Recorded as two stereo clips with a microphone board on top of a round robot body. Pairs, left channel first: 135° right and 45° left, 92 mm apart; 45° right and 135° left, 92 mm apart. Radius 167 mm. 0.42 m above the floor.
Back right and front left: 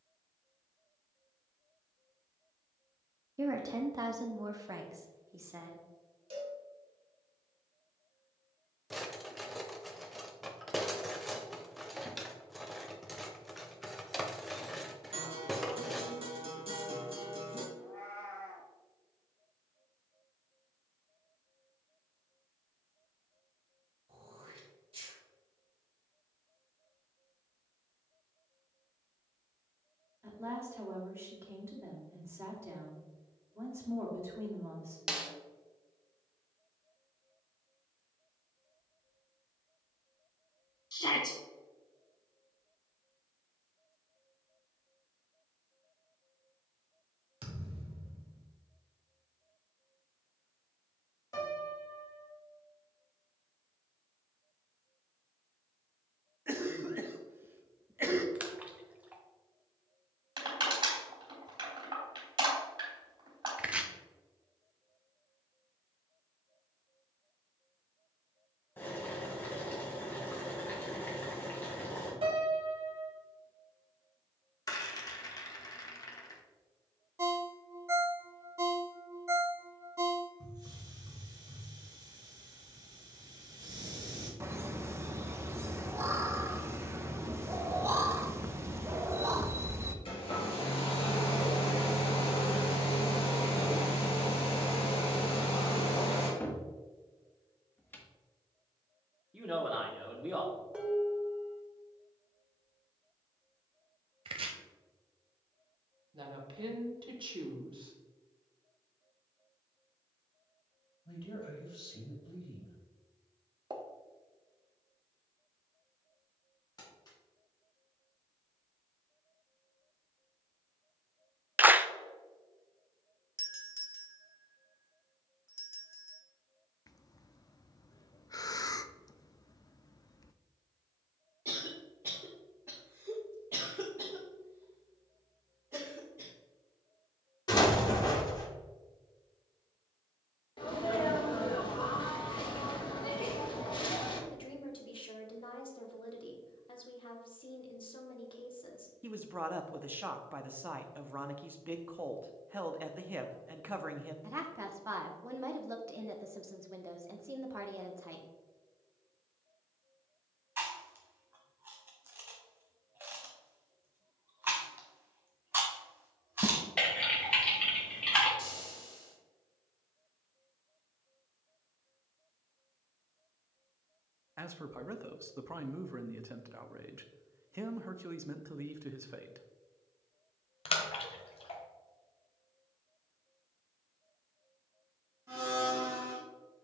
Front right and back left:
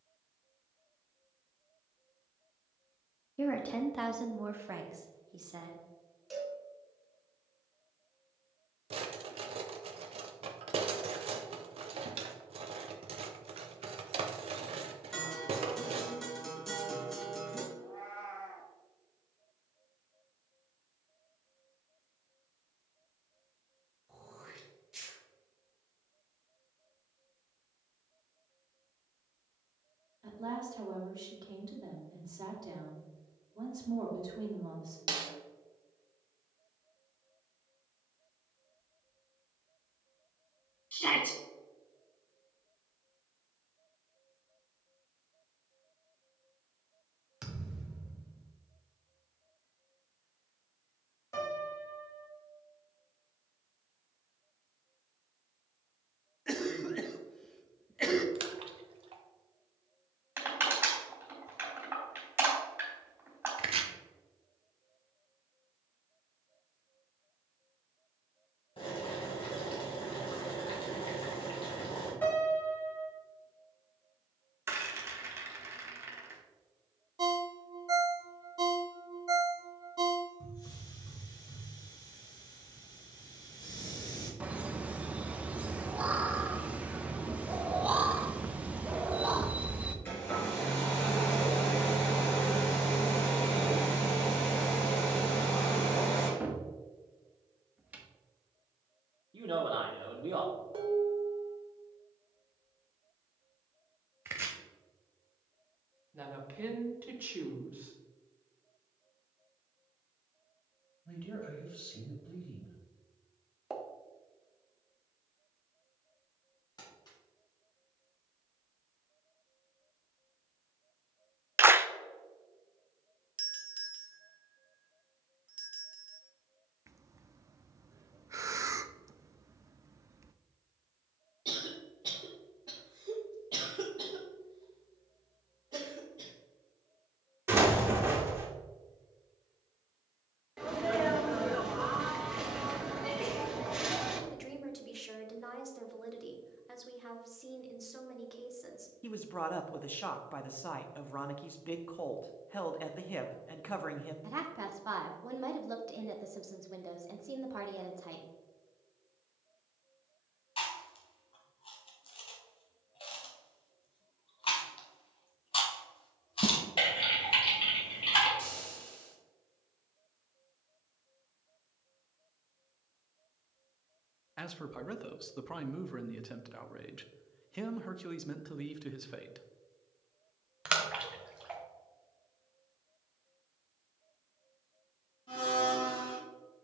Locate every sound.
3.4 s a woman speaking: straight ahead, 0.9 m; by 5.8 s 105° left, 1.5 m
6.3 s a cowbell: 45° left, 2.0 m
8.9 s a drawer: 135° left, 0.6 m
15.1 s a guitar: 40° left, 1.9 m
17.8 s a cat meowing: 70° right, 2.0 m
24.1 s throat clearing: 50° left, 2 m
30.2 s a woman speaking: 100° left, 2.5 m
35.1 s a snare drum: 125° left, 1.5 m
40.9 s a shout: 110° right, 1.1 m
47.4 s a thud: 50° left, 1.7 m
51.3 s a piano: 95° right, 1.9 m
56.5 s a cough: 30° left, 1.2 m
58.4 s a splash: 120° left, 0.7 m
60.4 s crushing: 70° left, 3.5 m
63.6 s chopping: 120° left, 0.7 m
68.8 s boiling: 70° right, 2 m
72.2 s a piano: 25° left, 1.8 m
74.7 s a rattle: 170° right, 1.6 m
77.2 s a ringtone: 100° left, 1.0 m
80.4 s a hiss: straight ahead, 1.6 m
84.4 s laughter: 75° left, 1.2 m
90.0 s a hair dryer: 115° right, 2 m
96.4 s a cupboard door: 175° right, 1.4 m
99.3 s a man speaking: 125° left, 1.3 m
100.7 s dishes clattering: 125° left, 1.5 m
104.2 s chopping: 70° left, 0.7 m
106.1 s a woman speaking: 65° left, 1.6 m
111.0 s a man speaking: 120° right, 3.5 m
113.7 s a pop: 50° left, 1.4 m
116.8 s crumpling: 90° right, 2.0 m
121.6 s a clap: 95° left, 0.5 m
123.4 s a doorbell: 160° right, 2.0 m
126.9 s breathing: 175° right, 0.5 m
131.4 s a cough: 105° left, 1.7 m
137.5 s an explosion: 165° right, 2.5 m
140.6 s a sneeze: 145° right, 1.7 m
144.3 s a woman speaking: 135° right, 1.5 m
149.0 s a man speaking: straight ahead, 1.0 m
154.2 s a woman speaking: 95° left, 1.2 m
160.6 s chewing: 25° right, 0.6 m
166.8 s typing on a keyboard: 60° right, 2.5 m
168.4 s frying: 115° right, 2.5 m
174.4 s a man speaking: 35° left, 0.8 m
180.7 s a splash: 145° right, 0.9 m
185.3 s a blender: 15° right, 2.5 m